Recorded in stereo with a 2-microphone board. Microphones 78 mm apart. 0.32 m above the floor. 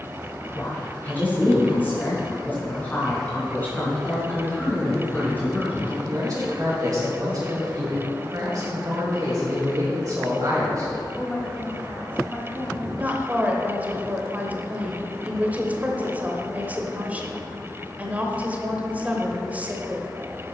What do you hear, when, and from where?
0.5 s a woman speaking: 20° left (ahead or behind), 3 m
6.1 s a man speaking: 45° right (ahead or behind), 1.9 m
11.2 s a woman speaking: 25° left (ahead or behind), 2 m
13.0 s a woman speaking: 20° right (ahead or behind), 1.0 m